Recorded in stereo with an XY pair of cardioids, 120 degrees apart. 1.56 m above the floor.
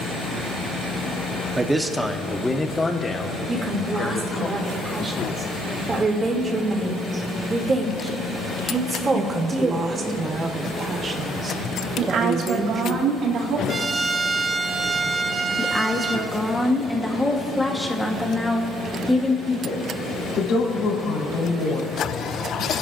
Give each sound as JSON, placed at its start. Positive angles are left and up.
{"t": 1.6, "sound": "a man speaking", "azimuth_deg": -20, "distance_m": 1.1}
{"t": 3.5, "sound": "a woman speaking", "azimuth_deg": -30, "distance_m": 2.5}
{"t": 9.1, "sound": "a woman speaking", "azimuth_deg": -40, "distance_m": 1.5}
{"t": 12.0, "sound": "a woman speaking", "azimuth_deg": -65, "distance_m": 2.0}
{"t": 13.7, "sound": "a trumpet", "azimuth_deg": -35, "distance_m": 1.1}
{"t": 15.6, "sound": "a woman speaking", "azimuth_deg": 5, "distance_m": 1.3}
{"t": 19.5, "sound": "a woman speaking", "azimuth_deg": 60, "distance_m": 4.5}